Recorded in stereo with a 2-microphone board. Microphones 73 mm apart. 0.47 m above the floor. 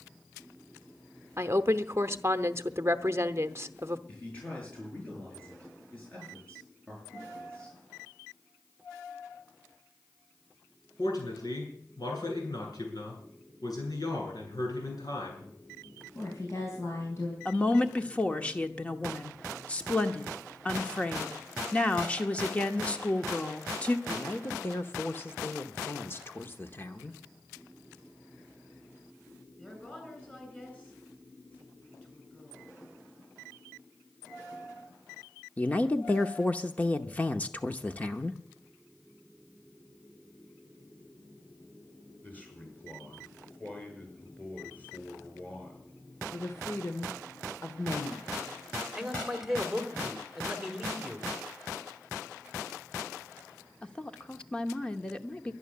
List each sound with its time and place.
1.4 s a woman speaking: 40° right (ahead or behind), 0.8 m
4.1 s a man speaking: 20° left (ahead or behind), 6.5 m
11.0 s a man speaking: 60° left (ahead or behind), 7.5 m
16.1 s a woman speaking: 40° left (ahead or behind), 4.5 m
17.4 s a woman speaking: 15° left (ahead or behind), 1.2 m
24.1 s a man speaking: 30° left (ahead or behind), 1.4 m
29.6 s a woman speaking: 15° left (ahead or behind), 7 m
35.6 s a man speaking: 20° left (ahead or behind), 0.9 m
42.2 s a man speaking: 20° left (ahead or behind), 6 m
46.3 s a woman speaking: 40° left (ahead or behind), 1.5 m
49.0 s a man speaking: 5° right (ahead or behind), 2 m
53.8 s a woman speaking: 15° left (ahead or behind), 1.0 m